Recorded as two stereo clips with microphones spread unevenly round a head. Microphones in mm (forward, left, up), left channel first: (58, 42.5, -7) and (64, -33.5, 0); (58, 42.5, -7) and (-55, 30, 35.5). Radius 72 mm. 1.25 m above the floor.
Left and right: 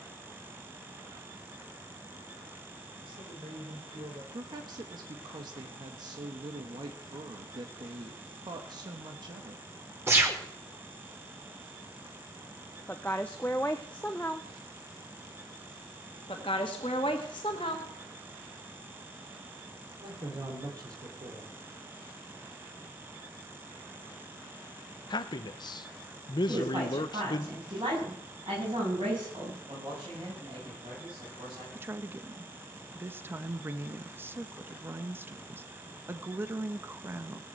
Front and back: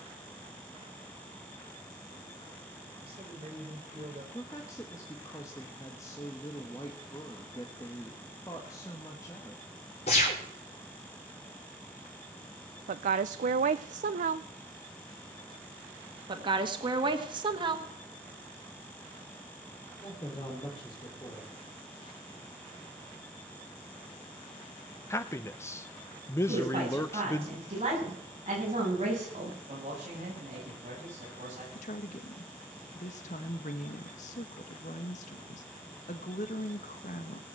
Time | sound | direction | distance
3.0 | a man speaking | 125° right | 4 m
4.3 | a woman speaking | 65° right | 1.3 m
10.1 | a gunshot | 30° right | 4.5 m
12.9 | a woman speaking | 165° left | 0.5 m
16.3 | a woman speaking | 145° left | 1.4 m
20.0 | a man speaking | 60° right | 3.5 m
25.1 | a man speaking | 75° left | 0.7 m
26.5 | a woman speaking | 125° right | 8 m
29.7 | a man speaking | 130° right | 9 m
31.8 | a woman speaking | 25° right | 1.0 m